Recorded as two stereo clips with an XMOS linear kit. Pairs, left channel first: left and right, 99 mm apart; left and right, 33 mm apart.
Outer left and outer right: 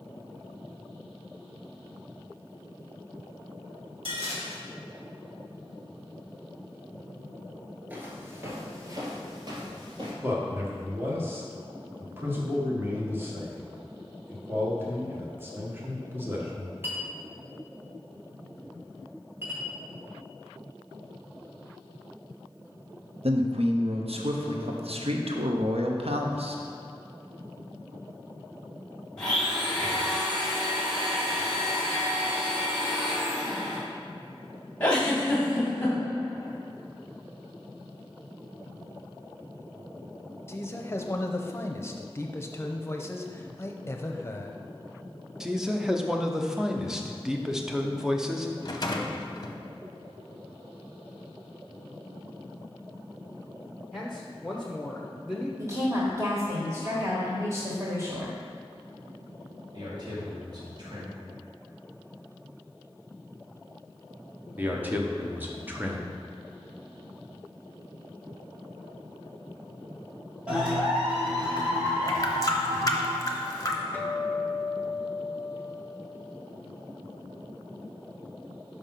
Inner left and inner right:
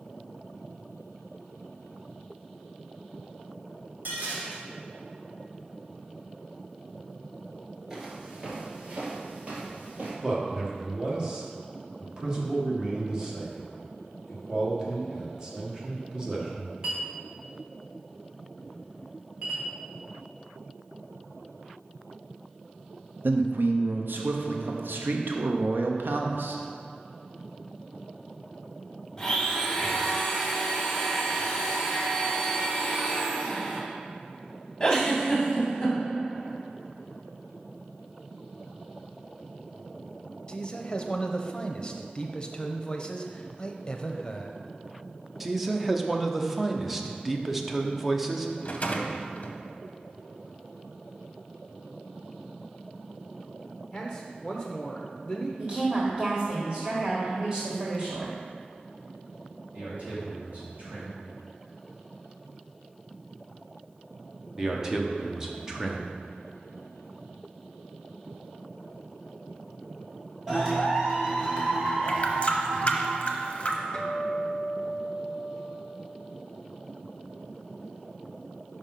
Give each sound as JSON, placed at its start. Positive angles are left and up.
{"t": 4.0, "sound": "dishes clattering", "side_deg": -65, "distance_m": 1.8}
{"t": 7.9, "sound": "footsteps", "side_deg": -15, "distance_m": 1.7}
{"t": 10.2, "sound": "a man speaking", "side_deg": -20, "distance_m": 1.6}
{"t": 16.8, "sound": "a clink", "side_deg": -25, "distance_m": 2.5}
{"t": 23.2, "sound": "a man speaking", "side_deg": -75, "distance_m": 0.8}
{"t": 29.2, "sound": "a blender", "side_deg": 5, "distance_m": 2.5}
{"t": 34.8, "sound": "a giggle", "side_deg": 10, "distance_m": 2.5}
{"t": 40.5, "sound": "a man speaking", "side_deg": 25, "distance_m": 0.7}
{"t": 45.4, "sound": "a man speaking", "side_deg": -5, "distance_m": 0.7}
{"t": 48.6, "sound": "a rattle", "side_deg": 40, "distance_m": 0.7}
{"t": 53.9, "sound": "a man speaking", "side_deg": 5, "distance_m": 0.8}
{"t": 55.6, "sound": "a woman speaking", "side_deg": -35, "distance_m": 1.6}
{"t": 59.7, "sound": "a man speaking", "side_deg": -45, "distance_m": 1.9}
{"t": 64.6, "sound": "a man speaking", "side_deg": -20, "distance_m": 1.0}
{"t": 70.5, "sound": "a clap", "side_deg": -10, "distance_m": 2.5}
{"t": 72.1, "sound": "a running tap", "side_deg": 35, "distance_m": 0.8}
{"t": 73.9, "sound": "a guitar", "side_deg": 20, "distance_m": 0.7}